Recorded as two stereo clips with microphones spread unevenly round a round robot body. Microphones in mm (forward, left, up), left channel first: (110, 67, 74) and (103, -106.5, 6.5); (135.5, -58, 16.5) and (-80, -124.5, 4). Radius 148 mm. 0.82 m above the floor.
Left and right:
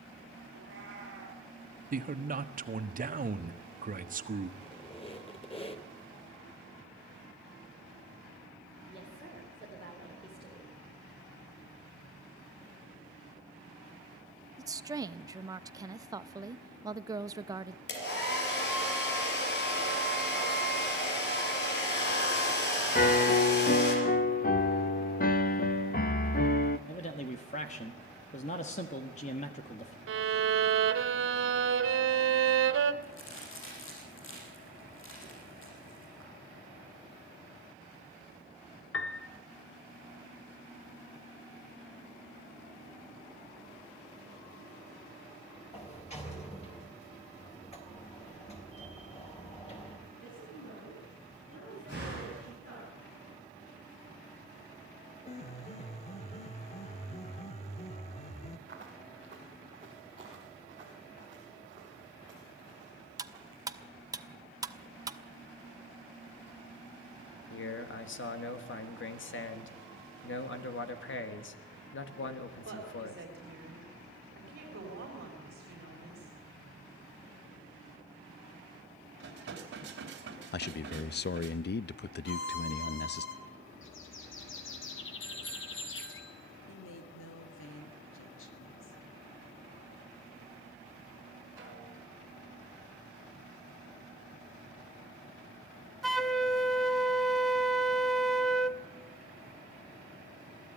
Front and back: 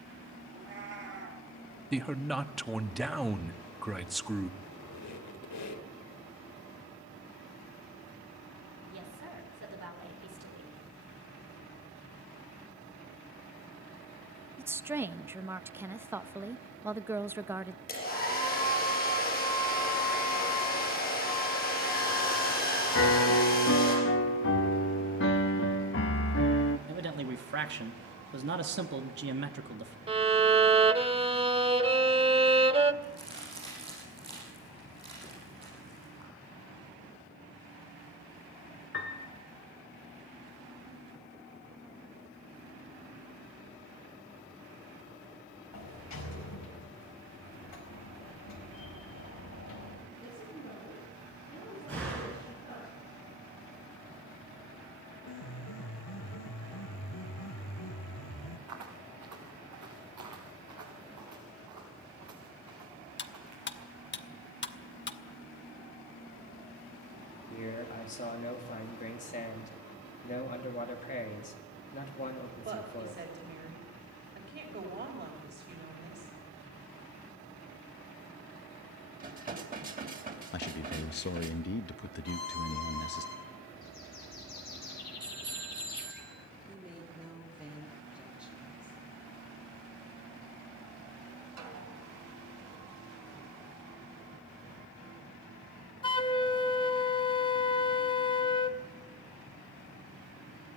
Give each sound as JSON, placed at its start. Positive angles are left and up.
{"t": 0.5, "sound": "a cat meowing", "azimuth_deg": -130, "distance_m": 4.5}
{"t": 1.9, "sound": "a man speaking", "azimuth_deg": -75, "distance_m": 1.3}
{"t": 4.6, "sound": "a squeak", "azimuth_deg": 30, "distance_m": 1.9}
{"t": 8.9, "sound": "a woman speaking", "azimuth_deg": 165, "distance_m": 3.5}
{"t": 14.6, "sound": "a woman speaking", "azimuth_deg": -90, "distance_m": 0.7}
{"t": 17.9, "sound": "a hair dryer", "azimuth_deg": 75, "distance_m": 5.0}
{"t": 22.9, "sound": "a piano", "azimuth_deg": 40, "distance_m": 1.2}
{"t": 26.9, "sound": "a man speaking", "azimuth_deg": 155, "distance_m": 1.3}
{"t": 30.1, "sound": "a violin", "azimuth_deg": -95, "distance_m": 1.2}
{"t": 33.0, "sound": "a crack", "azimuth_deg": 125, "distance_m": 5.5}
{"t": 38.9, "sound": "a piano", "azimuth_deg": 75, "distance_m": 1.7}
{"t": 45.7, "sound": "a sliding door", "azimuth_deg": 30, "distance_m": 4.5}
{"t": 50.1, "sound": "a woman speaking", "azimuth_deg": 120, "distance_m": 7.0}
{"t": 51.9, "sound": "a door slam", "azimuth_deg": 140, "distance_m": 6.0}
{"t": 55.2, "sound": "a piano", "azimuth_deg": 35, "distance_m": 1.2}
{"t": 58.7, "sound": "footsteps", "azimuth_deg": -160, "distance_m": 4.0}
{"t": 63.2, "sound": "cutlery clinking", "azimuth_deg": -25, "distance_m": 1.2}
{"t": 67.5, "sound": "a man speaking", "azimuth_deg": 75, "distance_m": 1.7}
{"t": 72.7, "sound": "a woman speaking", "azimuth_deg": -120, "distance_m": 4.0}
{"t": 79.2, "sound": "dishes clattering", "azimuth_deg": -110, "distance_m": 3.0}
{"t": 80.5, "sound": "a man speaking", "azimuth_deg": 50, "distance_m": 0.5}
{"t": 82.2, "sound": "a violin", "azimuth_deg": 80, "distance_m": 2.5}
{"t": 83.8, "sound": "a bird", "azimuth_deg": 75, "distance_m": 2.0}
{"t": 85.2, "sound": "a bicycle bell", "azimuth_deg": 120, "distance_m": 9.0}
{"t": 86.7, "sound": "a woman speaking", "azimuth_deg": 110, "distance_m": 2.0}
{"t": 91.6, "sound": "a snare drum", "azimuth_deg": -170, "distance_m": 4.5}
{"t": 96.0, "sound": "a flute", "azimuth_deg": -35, "distance_m": 0.8}